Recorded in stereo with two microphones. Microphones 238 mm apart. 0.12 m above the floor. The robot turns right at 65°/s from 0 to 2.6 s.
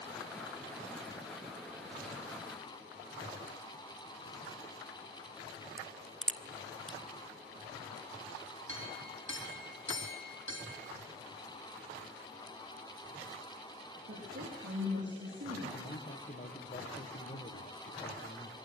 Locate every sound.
5.8 s a crack: 5° left (ahead or behind), 0.6 m
8.7 s a clink: 55° left (ahead or behind), 3.5 m
14.1 s a woman speaking: 80° right, 6.5 m
15.7 s a man speaking: 30° left (ahead or behind), 2.5 m